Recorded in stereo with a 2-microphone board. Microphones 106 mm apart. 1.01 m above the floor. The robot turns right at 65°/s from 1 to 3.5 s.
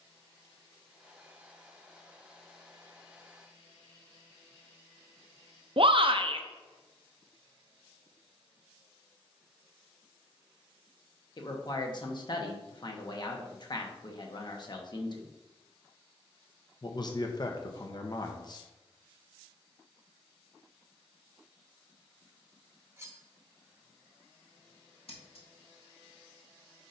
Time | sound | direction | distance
5.8 | a shout | 55° right (ahead or behind) | 0.5 m
11.4 | a man speaking | 45° left (ahead or behind) | 1.1 m
16.8 | a man speaking | 45° left (ahead or behind) | 0.7 m
23.0 | cutlery clinking | 25° right (ahead or behind) | 1.1 m
25.1 | scissors | 60° left (ahead or behind) | 1.6 m